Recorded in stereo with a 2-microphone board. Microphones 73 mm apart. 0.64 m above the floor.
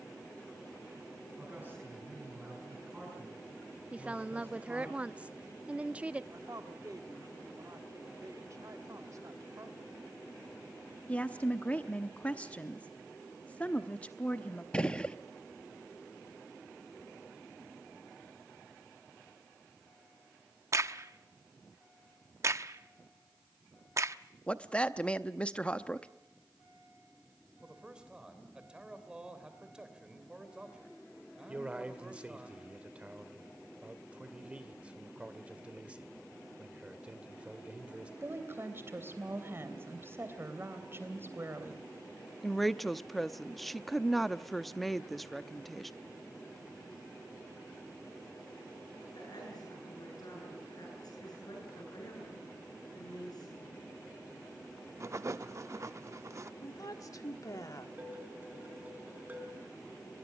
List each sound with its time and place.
1.4 s a man speaking: 25° right (ahead or behind), 6.5 m
3.9 s a woman speaking: 15° right (ahead or behind), 0.6 m
6.3 s a woman speaking: 50° right (ahead or behind), 1.7 m
11.1 s a woman speaking: 20° left (ahead or behind), 0.9 m
14.7 s a gunshot: 15° left (ahead or behind), 0.8 m
20.7 s a crack: 45° right (ahead or behind), 0.6 m
24.5 s a man speaking: 15° left (ahead or behind), 0.7 m
27.6 s a man speaking: 15° right (ahead or behind), 3.5 m
31.5 s a man speaking: 15° right (ahead or behind), 1.8 m
38.2 s a woman speaking: 35° right (ahead or behind), 3 m
42.4 s a woman speaking: 5° left (ahead or behind), 0.6 m
49.1 s a woman speaking: 70° left (ahead or behind), 9.5 m
55.0 s writing: 45° right (ahead or behind), 0.6 m
56.6 s a woman speaking: 55° left (ahead or behind), 1.5 m
58.0 s dishes clattering: 25° right (ahead or behind), 4 m